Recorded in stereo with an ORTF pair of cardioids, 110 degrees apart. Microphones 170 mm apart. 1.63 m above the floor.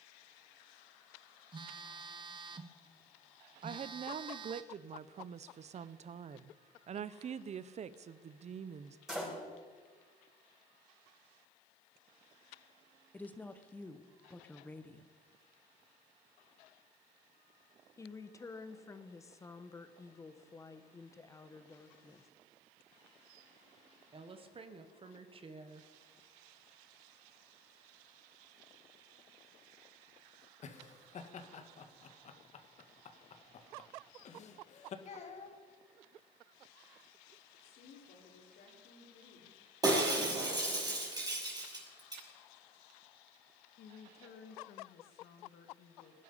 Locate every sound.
1.5 s a phone buzzing: 30° right, 1.0 m
3.6 s a woman speaking: 45° right, 0.7 m
9.1 s a door slam: straight ahead, 6 m
13.1 s a woman speaking: 10° left, 1.1 m
18.0 s a woman speaking: 20° left, 1.2 m
24.1 s a woman speaking: 35° right, 1.3 m
30.6 s laughter: 45° left, 1.7 m
35.0 s a child speaking: 40° left, 2.5 m
37.5 s a woman speaking: 65° left, 4 m
39.8 s breaking glass: 25° right, 6 m
43.8 s a woman speaking: 70° left, 2.0 m